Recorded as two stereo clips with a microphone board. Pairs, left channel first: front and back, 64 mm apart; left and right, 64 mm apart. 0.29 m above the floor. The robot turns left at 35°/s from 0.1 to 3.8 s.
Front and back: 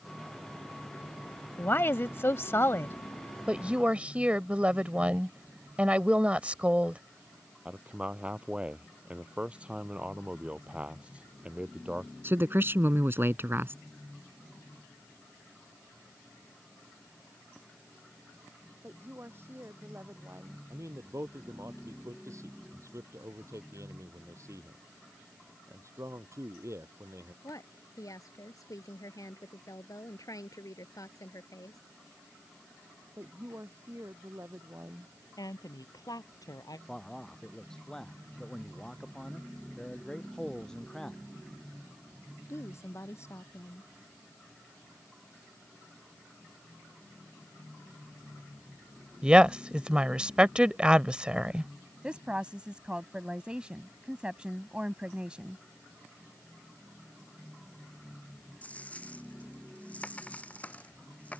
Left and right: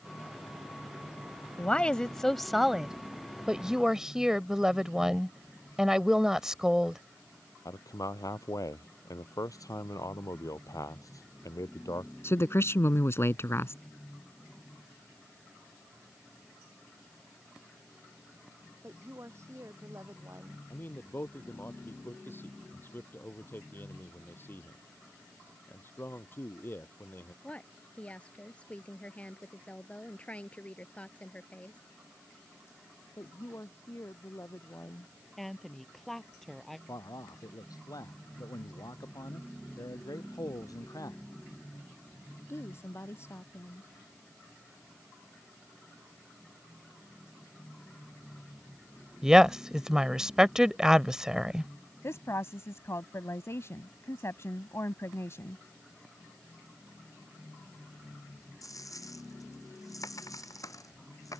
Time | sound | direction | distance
1.6 | a woman speaking | 30° left | ?
3.5 | a woman speaking | 145° right | ?
7.7 | a man speaking | 110° left | ?
12.2 | a man speaking | 130° left | ?
18.8 | a woman speaking | 130° right | ?
20.7 | a man speaking | 145° left | ?
27.4 | a woman speaking | 20° left | ?
33.2 | a woman speaking | 135° left | ?
35.4 | a woman speaking | 5° left | ?
36.9 | a man speaking | 80° left | ?
42.5 | a woman speaking | 45° left | ?
49.2 | a woman speaking | 145° right | ?
52.0 | a woman speaking | 110° left | ?
58.6 | a dropped coin | 70° left | ?